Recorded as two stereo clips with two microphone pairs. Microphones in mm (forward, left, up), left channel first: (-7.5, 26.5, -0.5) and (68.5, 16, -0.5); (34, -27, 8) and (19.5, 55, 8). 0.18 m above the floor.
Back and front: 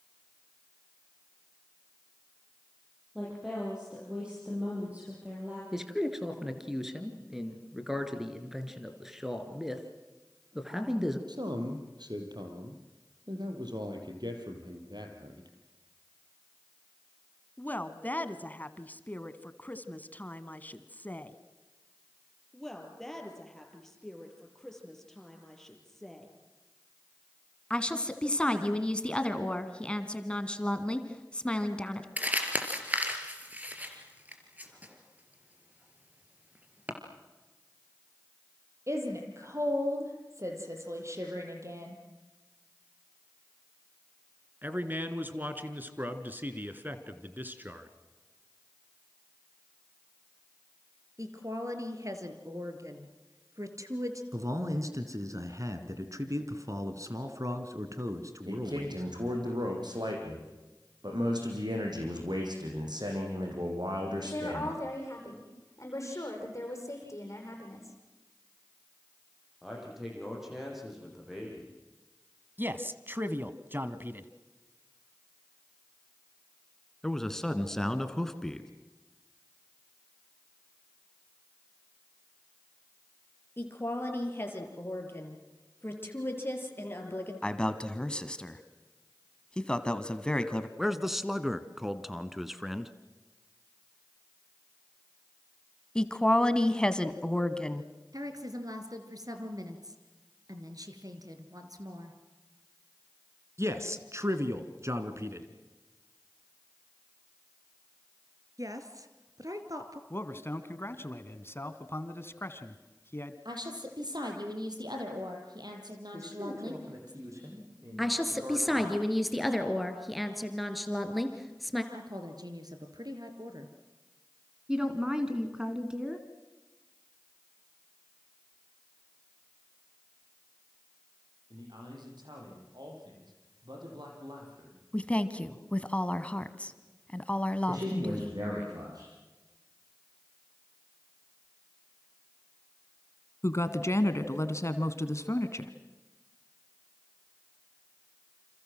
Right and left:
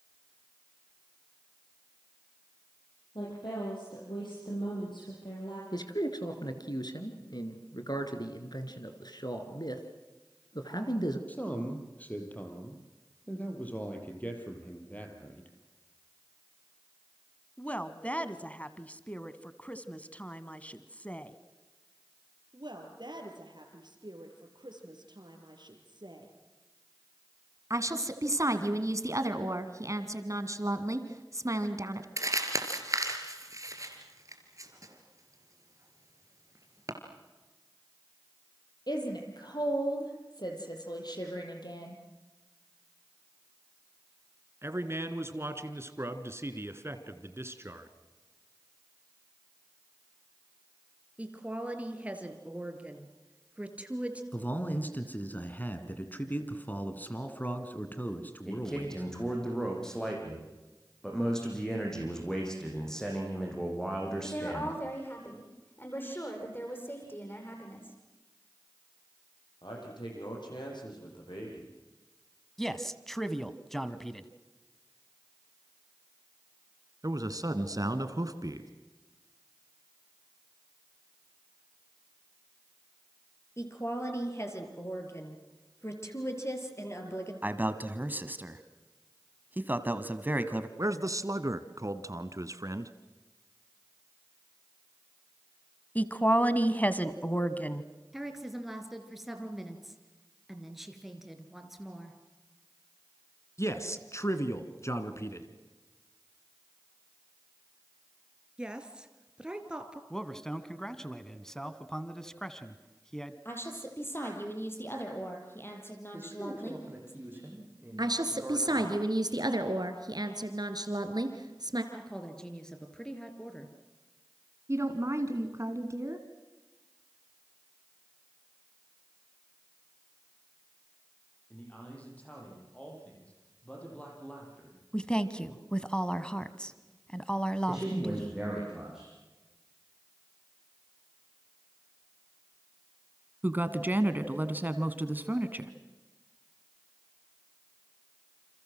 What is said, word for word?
His critics often accuse him, in regard to the invention of the Shaw myth, of having des- Some, said Tom, and that was all I could get from him that night. Well, that is a happy spirit for Christmas time, I should say. Well, that is a happy spirit for Christmas time, I should say. I shall sit beside you and use the other oar, he answered nonchalantly, smiling down at her. Isn't it cold? Said Cicely, shivering again. Every man was watching the scrub to see the effect of the discharge. Equality has an organ. Gratuity. Of all instances I have that attribute the fall of small frogs or toads to whirlwinds. It kicked him toward the rope slightly, but most of the energy was wasted in sending him into a wilder spin. They were all very happy, and were sure that there was safety in their happiness. I can take no chances with the baby. Yes, trivial, John repeated. There was a sudden sound of hoofbeat. Equality has an organ, gratuitous and obligatory. I bowed to her sister. He thought that was a very clever... Where's the slugger? Called Tom to his friend. Equality has an organ. Paroxysm lasted for several minutes, and then she fainted once more. Yes, trivial, John repeated. Yes, but I thought... Wolverstone congratulated himself upon the discretion he had... I shall sit beside you and use the other oar, he answered nonchalantly. I shall sit beside you and use the other oar, he answered nonchalantly. Smile. I call that genius of a pretty high order. You don't mind, do you, Cloudy dear? In the eyes of Talion, all things but the black laughter. We thank you with all our hearts and all our love and duty. Was very touched. Who got the janitor to let us have most of this furniture?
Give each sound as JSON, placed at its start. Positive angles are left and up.
{"t": 3.1, "sound": "a woman speaking", "azimuth_deg": -90, "distance_m": 8.0}
{"t": 5.7, "sound": "a man speaking", "azimuth_deg": -90, "distance_m": 3.5}
{"t": 11.3, "sound": "a man speaking", "azimuth_deg": -10, "distance_m": 4.5}
{"t": 17.6, "sound": "a woman speaking", "azimuth_deg": -140, "distance_m": 1.4}
{"t": 22.5, "sound": "a woman speaking", "azimuth_deg": 90, "distance_m": 5.0}
{"t": 27.7, "sound": "a woman speaking", "azimuth_deg": 100, "distance_m": 1.9}
{"t": 32.2, "sound": "crumpling", "azimuth_deg": 60, "distance_m": 3.5}
{"t": 38.9, "sound": "a woman speaking", "azimuth_deg": -55, "distance_m": 6.5}
{"t": 44.6, "sound": "a man speaking", "azimuth_deg": 50, "distance_m": 2.5}
{"t": 51.2, "sound": "a woman speaking", "azimuth_deg": 30, "distance_m": 3.5}
{"t": 54.3, "sound": "a man speaking", "azimuth_deg": -20, "distance_m": 2.5}
{"t": 58.5, "sound": "a man speaking", "azimuth_deg": 5, "distance_m": 8.0}
{"t": 64.2, "sound": "a woman speaking", "azimuth_deg": -140, "distance_m": 9.5}
{"t": 69.6, "sound": "a man speaking", "azimuth_deg": -95, "distance_m": 10.0}
{"t": 72.6, "sound": "a man speaking", "azimuth_deg": 5, "distance_m": 1.5}
{"t": 77.0, "sound": "a man speaking", "azimuth_deg": 90, "distance_m": 2.0}
{"t": 83.6, "sound": "a woman speaking", "azimuth_deg": -130, "distance_m": 5.0}
{"t": 87.4, "sound": "a man speaking", "azimuth_deg": 110, "distance_m": 1.4}
{"t": 90.8, "sound": "a man speaking", "azimuth_deg": 75, "distance_m": 1.6}
{"t": 96.0, "sound": "a woman speaking", "azimuth_deg": -120, "distance_m": 1.3}
{"t": 98.1, "sound": "a woman speaking", "azimuth_deg": 15, "distance_m": 3.5}
{"t": 103.6, "sound": "a man speaking", "azimuth_deg": -40, "distance_m": 2.5}
{"t": 108.6, "sound": "a woman speaking", "azimuth_deg": 25, "distance_m": 3.0}
{"t": 110.1, "sound": "a man speaking", "azimuth_deg": -160, "distance_m": 1.7}
{"t": 113.5, "sound": "a woman speaking", "azimuth_deg": -20, "distance_m": 6.0}
{"t": 116.1, "sound": "a man speaking", "azimuth_deg": 35, "distance_m": 8.5}
{"t": 118.0, "sound": "a woman speaking", "azimuth_deg": 80, "distance_m": 2.5}
{"t": 121.9, "sound": "a woman speaking", "azimuth_deg": 0, "distance_m": 3.5}
{"t": 124.7, "sound": "a woman speaking", "azimuth_deg": 65, "distance_m": 1.9}
{"t": 131.5, "sound": "a man speaking", "azimuth_deg": -5, "distance_m": 9.0}
{"t": 134.9, "sound": "a woman speaking", "azimuth_deg": -145, "distance_m": 1.5}
{"t": 137.7, "sound": "a man speaking", "azimuth_deg": 15, "distance_m": 7.5}
{"t": 143.4, "sound": "a woman speaking", "azimuth_deg": 155, "distance_m": 1.6}